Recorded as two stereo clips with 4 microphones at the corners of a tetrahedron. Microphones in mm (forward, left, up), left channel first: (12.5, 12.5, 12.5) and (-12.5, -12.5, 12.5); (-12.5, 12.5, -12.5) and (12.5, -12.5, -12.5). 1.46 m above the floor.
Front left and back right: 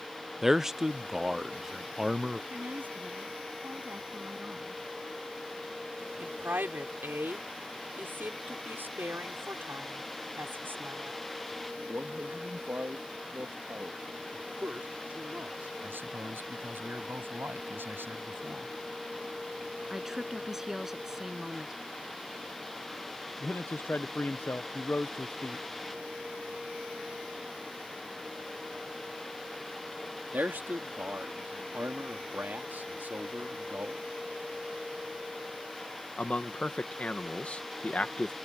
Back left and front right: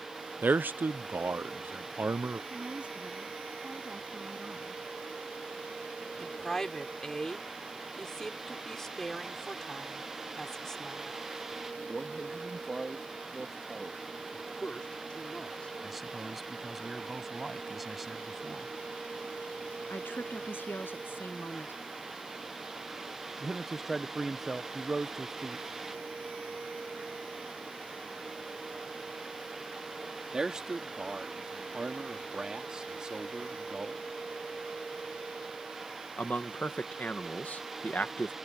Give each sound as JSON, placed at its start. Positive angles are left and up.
{"t": 0.4, "sound": "a man speaking", "azimuth_deg": -55}
{"t": 2.5, "sound": "a woman speaking", "azimuth_deg": -105}
{"t": 6.2, "sound": "a woman speaking", "azimuth_deg": -145}
{"t": 11.9, "sound": "a man speaking", "azimuth_deg": -130}
{"t": 14.3, "sound": "a man speaking", "azimuth_deg": -165}
{"t": 15.8, "sound": "a man speaking", "azimuth_deg": -130}
{"t": 19.9, "sound": "a woman speaking", "azimuth_deg": 145}
{"t": 23.4, "sound": "a man speaking", "azimuth_deg": 45}
{"t": 30.3, "sound": "a man speaking", "azimuth_deg": -110}
{"t": 36.2, "sound": "a man speaking", "azimuth_deg": 95}